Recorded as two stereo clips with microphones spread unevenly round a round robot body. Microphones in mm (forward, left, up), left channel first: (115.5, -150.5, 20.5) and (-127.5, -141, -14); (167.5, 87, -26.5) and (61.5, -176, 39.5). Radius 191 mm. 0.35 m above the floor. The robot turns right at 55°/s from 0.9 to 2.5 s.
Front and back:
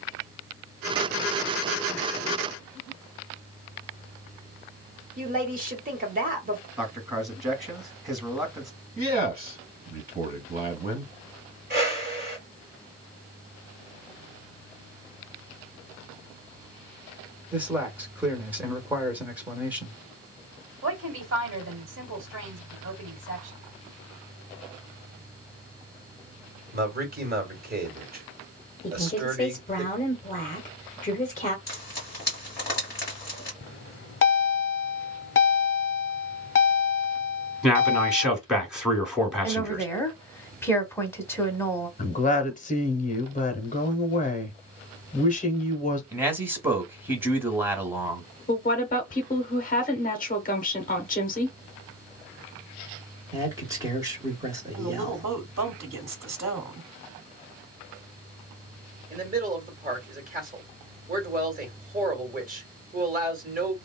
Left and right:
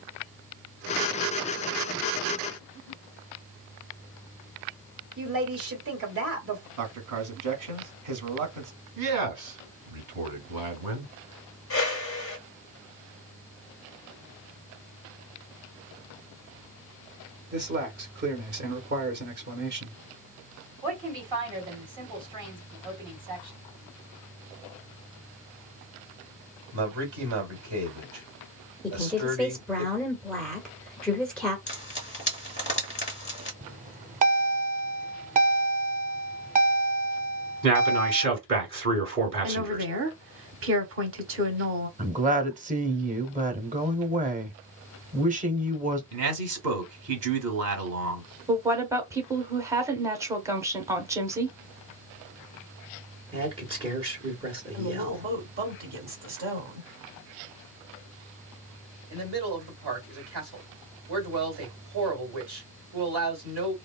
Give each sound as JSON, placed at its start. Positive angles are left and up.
{"t": 5.2, "sound": "a woman speaking", "azimuth_deg": -165, "distance_m": 1.3}
{"t": 6.8, "sound": "a man speaking", "azimuth_deg": -120, "distance_m": 1.2}
{"t": 9.0, "sound": "a man speaking", "azimuth_deg": -140, "distance_m": 1.7}
{"t": 11.7, "sound": "a whoosh", "azimuth_deg": 120, "distance_m": 0.9}
{"t": 17.5, "sound": "a man speaking", "azimuth_deg": -130, "distance_m": 1.0}
{"t": 20.8, "sound": "a woman speaking", "azimuth_deg": 165, "distance_m": 1.7}
{"t": 26.7, "sound": "a man speaking", "azimuth_deg": -160, "distance_m": 1.5}
{"t": 28.8, "sound": "a woman speaking", "azimuth_deg": 25, "distance_m": 1.3}
{"t": 31.7, "sound": "frying", "azimuth_deg": 80, "distance_m": 1.3}
{"t": 33.6, "sound": "a bell", "azimuth_deg": -45, "distance_m": 0.6}
{"t": 37.6, "sound": "a man speaking", "azimuth_deg": -110, "distance_m": 1.5}
{"t": 39.4, "sound": "a woman speaking", "azimuth_deg": -90, "distance_m": 1.0}
{"t": 42.0, "sound": "a woman speaking", "azimuth_deg": -45, "distance_m": 0.9}
{"t": 46.1, "sound": "a man speaking", "azimuth_deg": -115, "distance_m": 1.2}
{"t": 48.5, "sound": "a woman speaking", "azimuth_deg": -15, "distance_m": 0.9}
{"t": 53.3, "sound": "a man speaking", "azimuth_deg": 170, "distance_m": 0.9}
{"t": 54.7, "sound": "a woman speaking", "azimuth_deg": 180, "distance_m": 1.6}
{"t": 59.1, "sound": "a man speaking", "azimuth_deg": -160, "distance_m": 1.4}